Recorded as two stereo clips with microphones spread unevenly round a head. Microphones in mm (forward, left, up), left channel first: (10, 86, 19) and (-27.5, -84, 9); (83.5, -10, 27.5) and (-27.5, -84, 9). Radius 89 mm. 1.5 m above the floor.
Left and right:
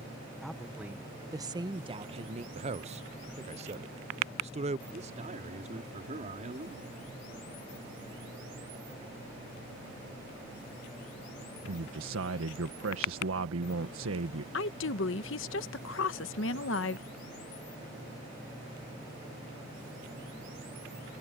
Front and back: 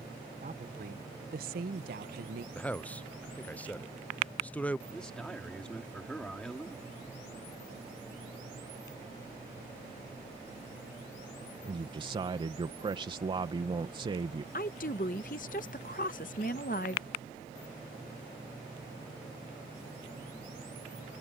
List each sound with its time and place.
0.4 s a woman speaking: 165° left; by 2.5 s 155° right
2.5 s a man speaking: 50° right
4.9 s a man speaking: 50° right
11.6 s a man speaking: 95° right
14.5 s a woman speaking: 70° left